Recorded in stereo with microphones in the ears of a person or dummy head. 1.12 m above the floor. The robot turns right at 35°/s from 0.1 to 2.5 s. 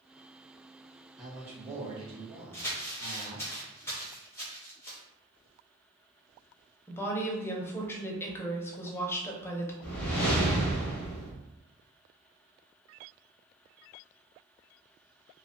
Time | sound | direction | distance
1.2 | a man speaking | straight behind | 0.7 m
2.5 | crumpling | 10° left (ahead or behind) | 0.7 m
6.9 | a woman speaking | 15° left (ahead or behind) | 0.5 m
9.8 | a whoosh | 5° left (ahead or behind) | 0.7 m